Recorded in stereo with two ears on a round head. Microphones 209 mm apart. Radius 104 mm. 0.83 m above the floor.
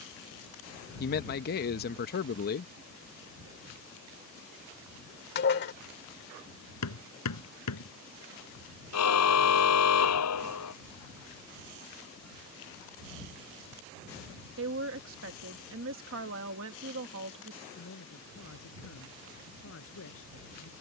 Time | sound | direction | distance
1.0 | a man speaking | 45° left (ahead or behind) | ?
5.3 | dishes clattering | 45° left (ahead or behind) | ?
6.8 | hammering | 85° left | ?
8.9 | a car horn | 75° left (ahead or behind) | ?
14.6 | a woman speaking | 60° right (ahead or behind) | ?
17.8 | a man speaking | 65° left (ahead or behind) | ?